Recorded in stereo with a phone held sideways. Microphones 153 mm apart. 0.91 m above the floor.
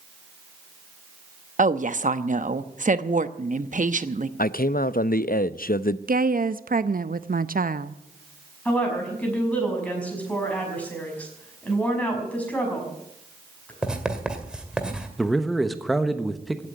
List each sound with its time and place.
1.6 s a woman speaking: 55° right (ahead or behind), 0.9 m
4.4 s a man speaking: 65° left (ahead or behind), 0.6 m
6.1 s a woman speaking: 65° right (ahead or behind), 0.6 m
8.7 s a woman speaking: 10° left (ahead or behind), 5.5 m
13.8 s writing: 5° right (ahead or behind), 2 m
15.2 s a man speaking: centre (ahead or behind), 1.0 m